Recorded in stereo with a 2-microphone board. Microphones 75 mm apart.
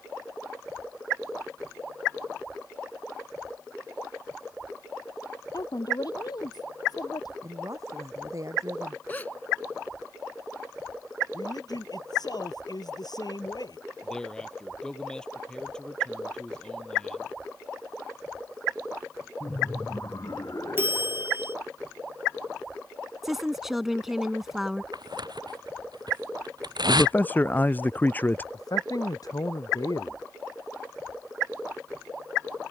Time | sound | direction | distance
5.5 | a woman speaking | 55° left (ahead or behind) | ?
7.4 | a woman speaking | 50° right (ahead or behind) | ?
9.1 | a gasp | 25° left (ahead or behind) | ?
11.3 | a man speaking | 60° left (ahead or behind) | ?
14.0 | a man speaking | 10° left (ahead or behind) | ?
19.4 | laughter | 50° left (ahead or behind) | ?
20.8 | a bell | 35° right (ahead or behind) | ?
23.2 | a woman speaking | 5° right (ahead or behind) | ?
24.9 | tearing paper | 65° right (ahead or behind) | ?
26.9 | a man speaking | 25° left (ahead or behind) | ?
28.5 | a man speaking | 55° left (ahead or behind) | ?